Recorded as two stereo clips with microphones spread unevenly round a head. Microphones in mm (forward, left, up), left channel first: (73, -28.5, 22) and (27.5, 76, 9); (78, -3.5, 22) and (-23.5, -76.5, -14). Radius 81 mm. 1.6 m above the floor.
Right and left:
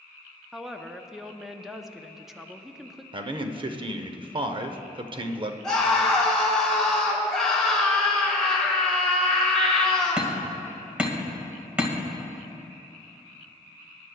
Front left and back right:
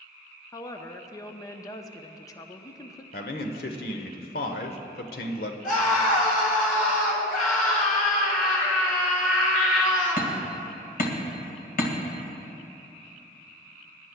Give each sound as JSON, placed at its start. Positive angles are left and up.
{"t": 0.5, "sound": "a woman speaking", "azimuth_deg": 20, "distance_m": 0.6}
{"t": 3.1, "sound": "a man speaking", "azimuth_deg": 70, "distance_m": 0.8}
{"t": 5.6, "sound": "a scream", "azimuth_deg": 20, "distance_m": 4.0}
{"t": 10.2, "sound": "hammering", "azimuth_deg": 35, "distance_m": 1.9}